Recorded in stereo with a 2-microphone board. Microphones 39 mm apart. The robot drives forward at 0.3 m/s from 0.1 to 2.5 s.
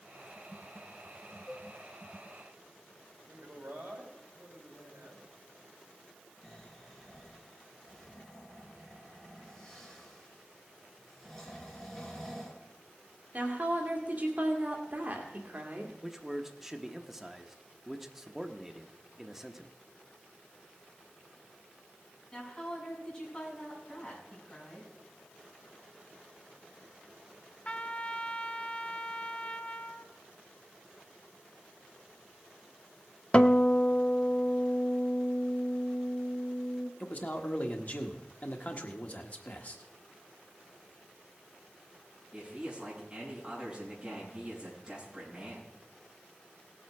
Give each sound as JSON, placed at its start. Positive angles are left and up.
{"t": 1.5, "sound": "a cowbell", "side_deg": 40, "distance_m": 2.5}
{"t": 3.2, "sound": "a woman speaking", "side_deg": -60, "distance_m": 4.0}
{"t": 6.4, "sound": "snoring", "side_deg": 10, "distance_m": 3.0}
{"t": 13.3, "sound": "a woman speaking", "side_deg": -50, "distance_m": 2.0}
{"t": 16.0, "sound": "a man speaking", "side_deg": -10, "distance_m": 0.9}
{"t": 22.3, "sound": "a woman speaking", "side_deg": 20, "distance_m": 6.0}
{"t": 27.6, "sound": "a trumpet", "side_deg": 40, "distance_m": 0.7}
{"t": 33.3, "sound": "a guitar", "side_deg": 30, "distance_m": 0.5}
{"t": 37.0, "sound": "a man speaking", "side_deg": 40, "distance_m": 1.2}
{"t": 42.3, "sound": "a man speaking", "side_deg": -20, "distance_m": 6.5}